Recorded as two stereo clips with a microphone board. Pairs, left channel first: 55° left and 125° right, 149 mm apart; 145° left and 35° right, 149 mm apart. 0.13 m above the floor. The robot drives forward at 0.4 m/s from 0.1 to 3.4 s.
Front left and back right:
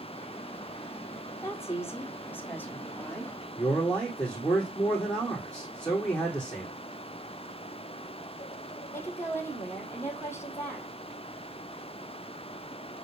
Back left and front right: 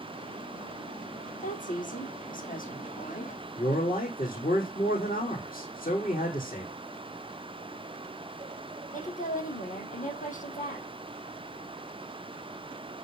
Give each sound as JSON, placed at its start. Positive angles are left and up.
{"t": 1.4, "sound": "a woman speaking", "azimuth_deg": 125, "distance_m": 3.5}
{"t": 3.5, "sound": "a man speaking", "azimuth_deg": 135, "distance_m": 4.0}
{"t": 8.9, "sound": "a woman speaking", "azimuth_deg": 125, "distance_m": 3.0}